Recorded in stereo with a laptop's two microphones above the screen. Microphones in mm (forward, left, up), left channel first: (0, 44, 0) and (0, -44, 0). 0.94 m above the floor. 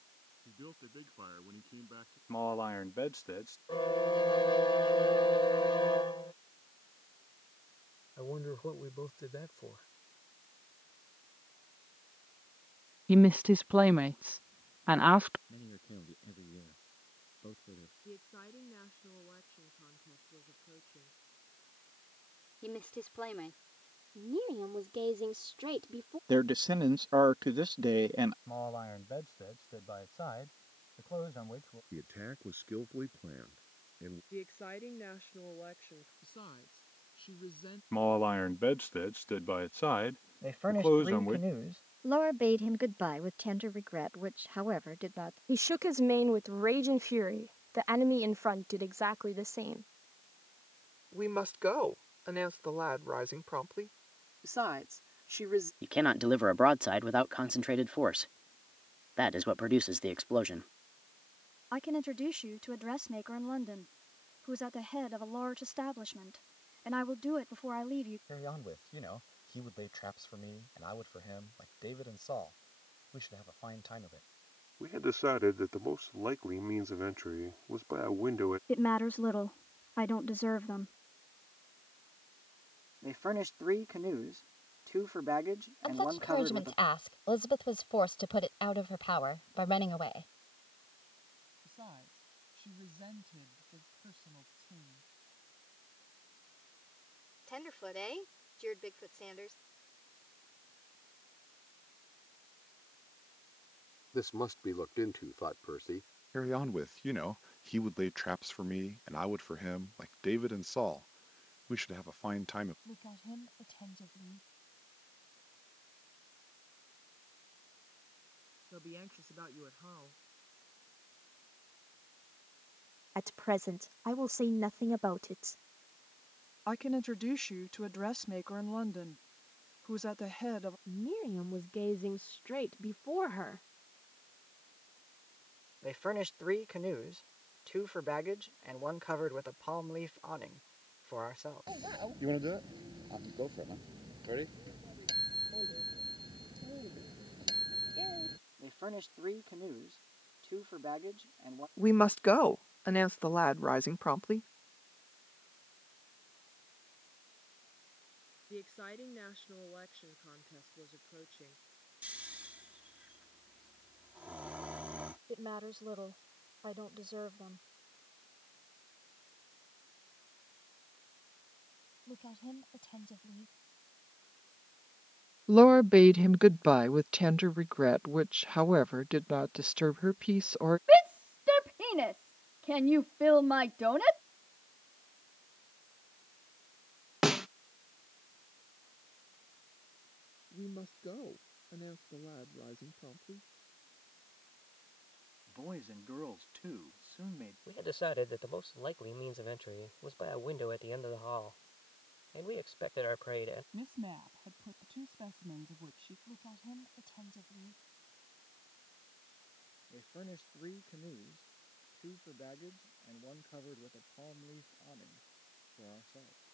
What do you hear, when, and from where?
0.5 s a man speaking: 60° right (ahead or behind)
2.3 s a man speaking: 40° left (ahead or behind)
3.7 s a violin: 65° left (ahead or behind)
8.2 s a man speaking: 45° left (ahead or behind)
13.1 s a woman speaking: 20° right (ahead or behind)
15.5 s a man speaking: 85° left
18.1 s a woman speaking: 25° left (ahead or behind)
22.6 s a woman speaking: 15° left (ahead or behind)
24.1 s a woman speaking: 85° right
26.3 s a man speaking: 55° right (ahead or behind)
28.5 s a man speaking: 45° left (ahead or behind)
31.9 s a man speaking: 25° right (ahead or behind)
34.3 s a woman speaking: 25° left (ahead or behind)
36.2 s a woman speaking: 80° left
37.9 s a man speaking: 25° left (ahead or behind)
40.4 s a man speaking: 15° right (ahead or behind)
42.0 s a woman speaking: 20° right (ahead or behind)
45.5 s a woman speaking: 35° right (ahead or behind)
51.1 s a woman speaking: 20° right (ahead or behind)
54.4 s a woman speaking: 35° right (ahead or behind)
55.8 s a man speaking: 10° right (ahead or behind)
61.7 s a woman speaking: 10° right (ahead or behind)
68.3 s a man speaking: 60° left (ahead or behind)
74.8 s a man speaking: 40° right (ahead or behind)
78.7 s a woman speaking: 20° left (ahead or behind)
83.0 s a man speaking: 40° right (ahead or behind)
85.8 s a woman speaking: 80° left
91.7 s a woman speaking: 85° right
97.5 s a woman speaking: 10° left (ahead or behind)
104.1 s a man speaking: 45° left (ahead or behind)
106.3 s a man speaking: centre (ahead or behind)
112.8 s a woman speaking: 75° left (ahead or behind)
118.7 s a woman speaking: 30° right (ahead or behind)
123.2 s a woman speaking: 30° right (ahead or behind)
126.7 s a woman speaking: 5° left (ahead or behind)
130.9 s a woman speaking: 20° left (ahead or behind)
135.8 s a man speaking: 10° right (ahead or behind)
141.7 s a bicycle bell: 60° right (ahead or behind)
148.6 s a man speaking: 75° right (ahead or behind)
151.8 s a woman speaking: 20° left (ahead or behind)
158.5 s a woman speaking: 10° left (ahead or behind)
162.0 s snoring: 15° right (ahead or behind)
165.3 s a woman speaking: 70° right (ahead or behind)
172.1 s a woman speaking: 70° left (ahead or behind)
175.5 s a woman speaking: 10° right (ahead or behind)
180.9 s a shout: 20° right (ahead or behind)
187.2 s a snare drum: 5° right (ahead or behind)
190.5 s a woman speaking: 65° left (ahead or behind)
195.5 s a man speaking: 20° right (ahead or behind)
197.7 s a man speaking: 85° left
203.7 s a woman speaking: 85° right
206.3 s a woman speaking: 65° left (ahead or behind)
209.9 s a man speaking: 55° left (ahead or behind)